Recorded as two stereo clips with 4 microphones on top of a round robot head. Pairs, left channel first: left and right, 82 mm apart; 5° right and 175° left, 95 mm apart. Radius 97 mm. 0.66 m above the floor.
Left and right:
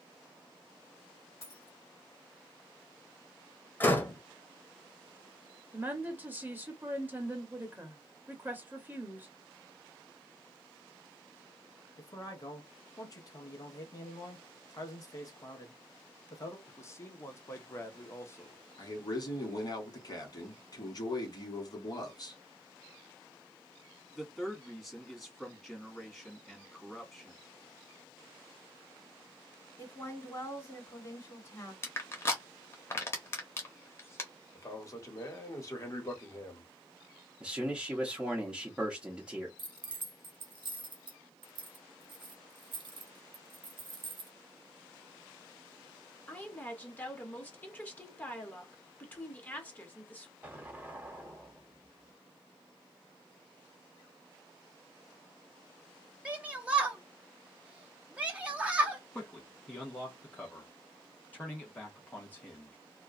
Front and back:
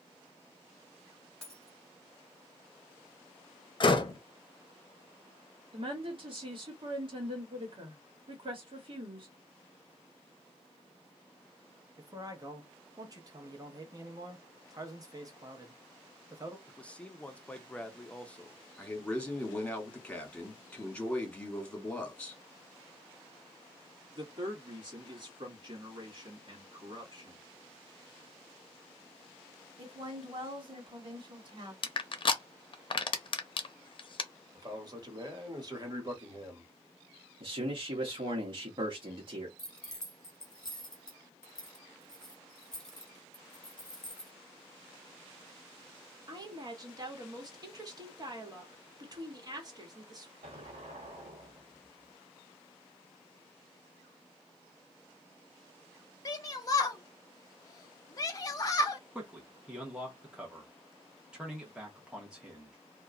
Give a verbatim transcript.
Demanded to see Superintendent Whitaker. Request refused. Before I go, won't you tell me you don't hate me anymore? Tarzan's face clouded. Without it was seen once by Bradley also. I had risen and went out with the captain to enjoy a view of the bluffs. The third reason is from generation and corruption. If one dwells in a provincial town. If I was such a man, and Sir Henry Buckingham. As soon as she was sworn in, she burst into tears. I imagined out a most interesting dialogue between the Astors and the... Leave me alone! Leave me alone! Quickly, he unlocked the cover, turning it back upon its hinge.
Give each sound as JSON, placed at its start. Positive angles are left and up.
{"t": 1.4, "sound": "a dropped coin", "azimuth_deg": 70, "distance_m": 0.6}
{"t": 3.8, "sound": "a door slam", "azimuth_deg": 25, "distance_m": 0.7}
{"t": 5.7, "sound": "a woman speaking", "azimuth_deg": -155, "distance_m": 1.1}
{"t": 12.0, "sound": "a man speaking", "azimuth_deg": 130, "distance_m": 0.9}
{"t": 16.7, "sound": "a man speaking", "azimuth_deg": 65, "distance_m": 0.7}
{"t": 18.8, "sound": "a man speaking", "azimuth_deg": 70, "distance_m": 1.4}
{"t": 24.1, "sound": "a man speaking", "azimuth_deg": 175, "distance_m": 1.7}
{"t": 29.8, "sound": "a woman speaking", "azimuth_deg": 150, "distance_m": 1.7}
{"t": 31.8, "sound": "crushing", "azimuth_deg": 30, "distance_m": 0.7}
{"t": 34.5, "sound": "a man speaking", "azimuth_deg": 140, "distance_m": 1.5}
{"t": 37.4, "sound": "a man speaking", "azimuth_deg": -170, "distance_m": 1.0}
{"t": 39.6, "sound": "keys jangling", "azimuth_deg": -85, "distance_m": 0.7}
{"t": 46.3, "sound": "a woman speaking", "azimuth_deg": 155, "distance_m": 1.5}
{"t": 50.4, "sound": "an explosion", "azimuth_deg": -160, "distance_m": 0.9}
{"t": 56.2, "sound": "a shout", "azimuth_deg": -20, "distance_m": 0.6}
{"t": 59.1, "sound": "a man speaking", "azimuth_deg": 115, "distance_m": 1.1}